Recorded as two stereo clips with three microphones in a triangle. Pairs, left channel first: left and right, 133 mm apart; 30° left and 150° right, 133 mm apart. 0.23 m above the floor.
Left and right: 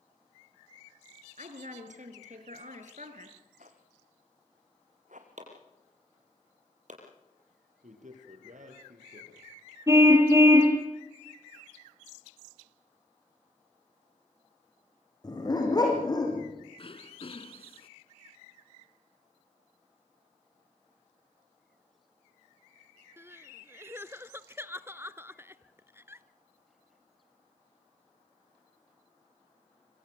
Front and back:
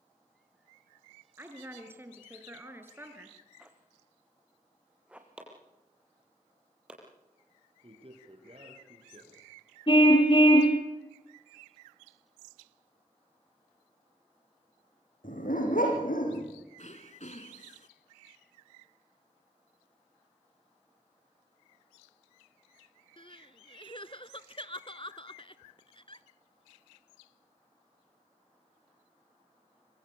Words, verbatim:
I do not intend to take her honors from her.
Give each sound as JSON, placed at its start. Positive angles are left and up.
{"t": 1.4, "sound": "a woman speaking", "azimuth_deg": -75, "distance_m": 3.5}
{"t": 3.6, "sound": "a zipper", "azimuth_deg": -70, "distance_m": 3.0}
{"t": 5.4, "sound": "chopping", "azimuth_deg": -65, "distance_m": 7.0}
{"t": 7.8, "sound": "a man speaking", "azimuth_deg": -105, "distance_m": 6.5}
{"t": 9.9, "sound": "a car horn", "azimuth_deg": -20, "distance_m": 3.0}
{"t": 15.2, "sound": "a dog barking", "azimuth_deg": 30, "distance_m": 6.0}
{"t": 16.8, "sound": "throat clearing", "azimuth_deg": 50, "distance_m": 0.9}
{"t": 23.2, "sound": "crying", "azimuth_deg": -20, "distance_m": 0.8}